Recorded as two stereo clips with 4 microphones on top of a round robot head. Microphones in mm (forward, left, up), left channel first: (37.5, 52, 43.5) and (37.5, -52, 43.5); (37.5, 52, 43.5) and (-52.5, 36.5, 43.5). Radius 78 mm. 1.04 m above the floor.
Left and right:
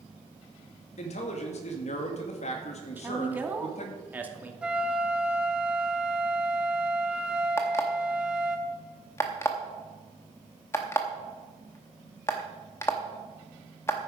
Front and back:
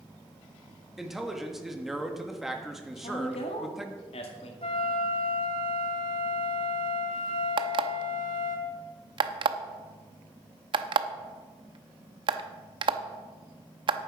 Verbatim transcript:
Intelligence is narrowed to the factors concerned with tech. Ask Queen.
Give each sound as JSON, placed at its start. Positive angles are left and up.
{"t": 1.0, "sound": "a man speaking", "azimuth_deg": 100, "distance_m": 1.7}
{"t": 3.0, "sound": "a man speaking", "azimuth_deg": -15, "distance_m": 2.0}
{"t": 4.6, "sound": "a flute", "azimuth_deg": -15, "distance_m": 0.8}
{"t": 7.6, "sound": "an alarm clock", "azimuth_deg": 165, "distance_m": 0.7}